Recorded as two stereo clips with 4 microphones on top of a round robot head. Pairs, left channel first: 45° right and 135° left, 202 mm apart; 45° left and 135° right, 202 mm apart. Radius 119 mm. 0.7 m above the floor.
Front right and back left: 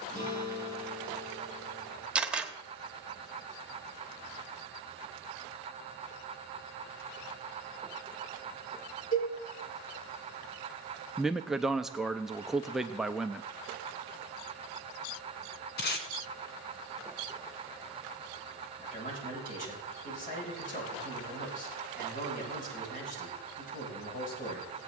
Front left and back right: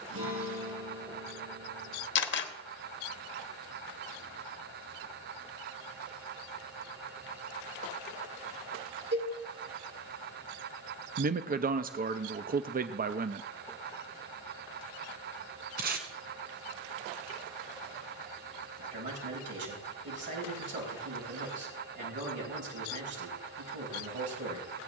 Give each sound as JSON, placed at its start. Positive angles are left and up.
{"t": 0.1, "sound": "a guitar", "azimuth_deg": -100, "distance_m": 4.0}
{"t": 2.1, "sound": "a camera shutter", "azimuth_deg": 50, "distance_m": 1.2}
{"t": 9.1, "sound": "a cowbell", "azimuth_deg": -95, "distance_m": 4.0}
{"t": 11.2, "sound": "a man speaking", "azimuth_deg": -140, "distance_m": 0.6}
{"t": 15.8, "sound": "tape being pulled", "azimuth_deg": -85, "distance_m": 1.2}
{"t": 18.8, "sound": "a man speaking", "azimuth_deg": -100, "distance_m": 5.0}